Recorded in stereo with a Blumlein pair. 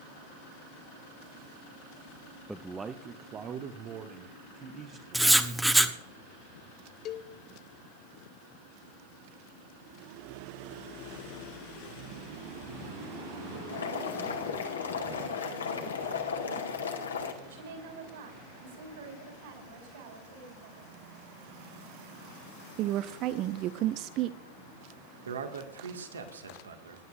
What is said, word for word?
But like a cloud of morning to east. You were frightened. You couldn't speak. There are but three steps, Edmund.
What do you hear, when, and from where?
2.5 s a man speaking: straight ahead, 0.6 m; by 6.0 s 45° right, 2.5 m
5.1 s writing: 5° right, 1.1 m
7.0 s a cowbell: 35° left, 1.1 m
13.7 s boiling: 70° left, 2 m
17.4 s a woman speaking: 65° right, 4.5 m
22.8 s a woman speaking: 35° right, 0.6 m
25.2 s a man speaking: 70° right, 2.0 m